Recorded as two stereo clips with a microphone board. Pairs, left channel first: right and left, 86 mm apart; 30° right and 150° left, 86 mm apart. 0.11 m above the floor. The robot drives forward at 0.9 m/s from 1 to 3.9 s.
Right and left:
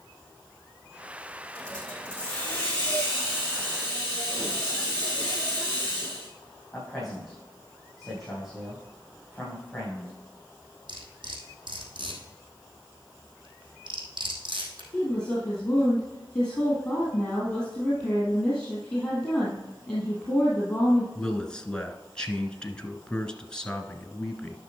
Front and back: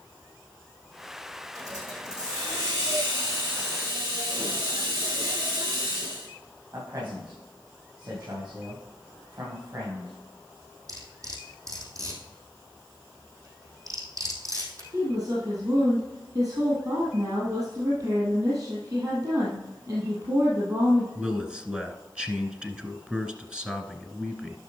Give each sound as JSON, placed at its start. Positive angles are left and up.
{"t": 1.6, "sound": "a hiss", "azimuth_deg": -160, "distance_m": 3.5}
{"t": 6.7, "sound": "a man speaking", "azimuth_deg": 180, "distance_m": 5.0}
{"t": 10.9, "sound": "cutlery clinking", "azimuth_deg": 100, "distance_m": 3.0}
{"t": 14.9, "sound": "a woman speaking", "azimuth_deg": -170, "distance_m": 2.5}
{"t": 21.1, "sound": "a man speaking", "azimuth_deg": -150, "distance_m": 1.1}